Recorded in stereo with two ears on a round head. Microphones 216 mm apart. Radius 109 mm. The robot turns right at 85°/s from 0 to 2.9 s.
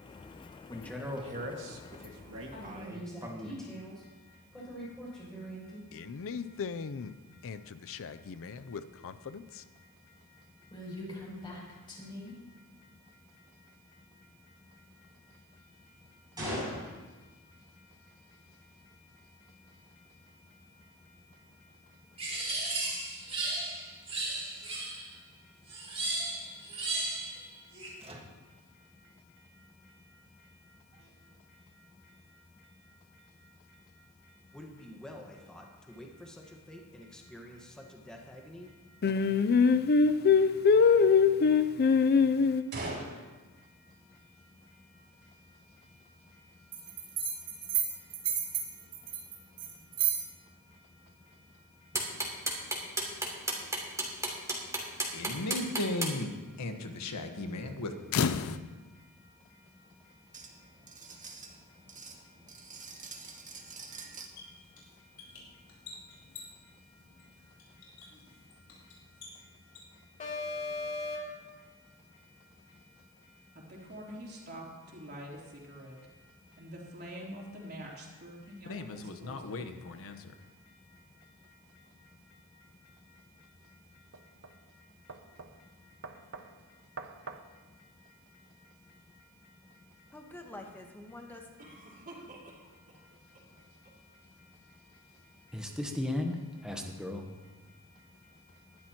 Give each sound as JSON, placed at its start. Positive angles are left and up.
{"t": 0.7, "sound": "a man speaking", "azimuth_deg": 160, "distance_m": 2.0}
{"t": 2.5, "sound": "a woman speaking", "azimuth_deg": -30, "distance_m": 7.0}
{"t": 5.9, "sound": "a man speaking", "side_deg": 55, "distance_m": 0.6}
{"t": 10.7, "sound": "a woman speaking", "side_deg": 20, "distance_m": 7.0}
{"t": 16.4, "sound": "a gunshot", "side_deg": -15, "distance_m": 8.0}
{"t": 22.2, "sound": "a bird", "side_deg": -25, "distance_m": 3.5}
{"t": 28.0, "sound": "a microwave", "side_deg": -25, "distance_m": 1.6}
{"t": 34.5, "sound": "a man speaking", "side_deg": 5, "distance_m": 1.5}
{"t": 39.0, "sound": "singing", "side_deg": 40, "distance_m": 0.6}
{"t": 42.7, "sound": "a gunshot", "side_deg": -50, "distance_m": 4.0}
{"t": 46.7, "sound": "a bell", "side_deg": -65, "distance_m": 2.5}
{"t": 52.0, "sound": "ticking", "side_deg": -15, "distance_m": 2.5}
{"t": 55.1, "sound": "a man speaking", "side_deg": 70, "distance_m": 1.4}
{"t": 58.1, "sound": "a camera shutter", "side_deg": 60, "distance_m": 0.6}
{"t": 60.3, "sound": "a clink", "side_deg": -35, "distance_m": 1.6}
{"t": 64.4, "sound": "a squeak", "side_deg": 70, "distance_m": 5.0}
{"t": 70.2, "sound": "an alarm", "side_deg": 35, "distance_m": 3.0}
{"t": 73.5, "sound": "a woman speaking", "side_deg": -45, "distance_m": 3.5}
{"t": 78.7, "sound": "a man speaking", "side_deg": 60, "distance_m": 1.2}
{"t": 84.1, "sound": "knocking", "side_deg": -50, "distance_m": 0.7}
{"t": 90.1, "sound": "a woman speaking", "side_deg": 10, "distance_m": 1.3}
{"t": 91.6, "sound": "a cough", "side_deg": -35, "distance_m": 3.0}
{"t": 95.5, "sound": "a man speaking", "side_deg": -5, "distance_m": 1.0}